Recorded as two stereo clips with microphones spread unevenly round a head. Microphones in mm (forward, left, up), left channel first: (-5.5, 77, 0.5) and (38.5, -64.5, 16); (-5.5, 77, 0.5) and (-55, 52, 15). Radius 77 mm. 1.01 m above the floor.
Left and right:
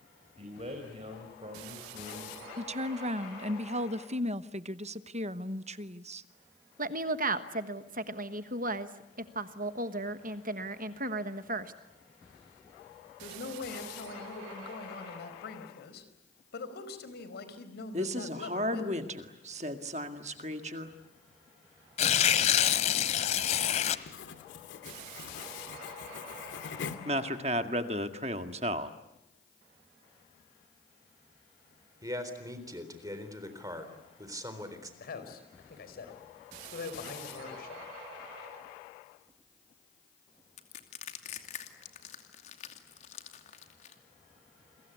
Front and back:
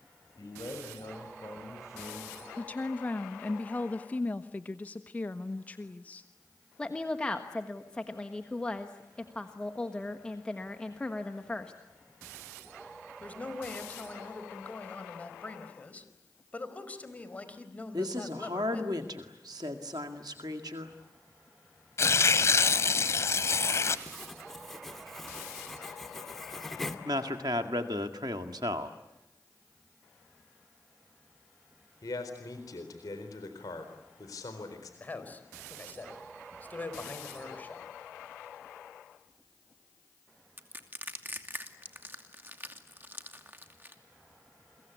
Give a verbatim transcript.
He turned round and beheld a female figure disappear among the trees. "Let me look out," said the second lady, who was, if possible, older and thinner and primmer than the first. There's no way I'm telling what had been going on in that brain of his, but it looks to me like he'd known this is a hard winter, said Simon Screecher. Master Tad read the trail himself. He asked Mitya to get into the car with somewhat ex- The house, like I said, stood out behind the murder shop.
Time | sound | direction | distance
0.4 | a man speaking | 20° right | 4.5 m
2.6 | a woman speaking | 30° right | 1.0 m
6.8 | a woman speaking | 45° right | 1.4 m
13.2 | a woman speaking | 90° left | 4.5 m
17.9 | a woman speaking | 125° right | 2 m
22.0 | tearing paper | 65° left | 1.3 m
24.1 | writing | 115° left | 2 m
27.1 | a man speaking | 125° right | 1.7 m
32.0 | a man speaking | 5° right | 4 m
35.0 | a man speaking | 85° left | 5.5 m
40.6 | crushing | 150° left | 2.5 m